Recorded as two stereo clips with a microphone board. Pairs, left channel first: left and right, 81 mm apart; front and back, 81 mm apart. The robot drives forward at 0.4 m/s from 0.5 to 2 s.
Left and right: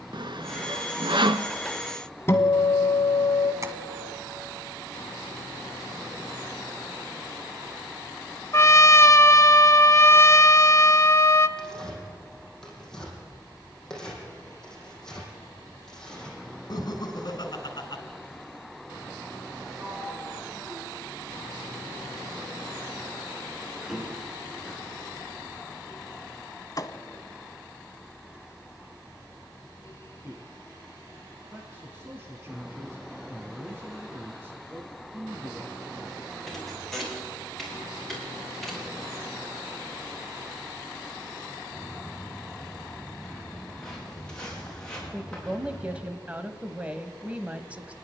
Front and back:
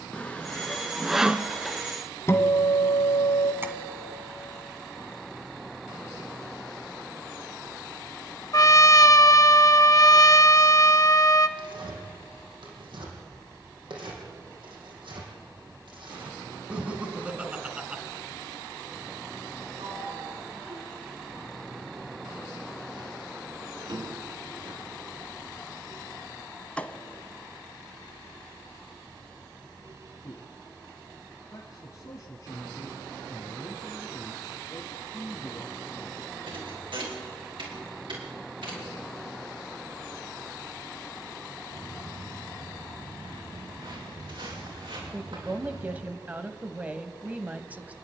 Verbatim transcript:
Social chances and racial rates of evil. If we could only get him out of the way, we might succeed.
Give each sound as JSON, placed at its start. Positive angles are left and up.
{"t": 0.1, "sound": "sawing", "azimuth_deg": -75, "distance_m": 0.8}
{"t": 2.3, "sound": "a guitar", "azimuth_deg": 45, "distance_m": 1.5}
{"t": 3.6, "sound": "tapping", "azimuth_deg": -125, "distance_m": 1.5}
{"t": 8.5, "sound": "a trumpet", "azimuth_deg": 40, "distance_m": 0.7}
{"t": 11.6, "sound": "tearing paper", "azimuth_deg": 175, "distance_m": 5.0}
{"t": 16.7, "sound": "laughter", "azimuth_deg": 110, "distance_m": 2.5}
{"t": 19.8, "sound": "a sliding door", "azimuth_deg": -170, "distance_m": 2.5}
{"t": 26.8, "sound": "a thud", "azimuth_deg": 70, "distance_m": 0.8}
{"t": 30.2, "sound": "a man speaking", "azimuth_deg": -30, "distance_m": 2.0}
{"t": 36.5, "sound": "a thud", "azimuth_deg": 180, "distance_m": 5.5}
{"t": 41.7, "sound": "footsteps", "azimuth_deg": 175, "distance_m": 8.5}
{"t": 45.0, "sound": "a woman speaking", "azimuth_deg": -140, "distance_m": 1.1}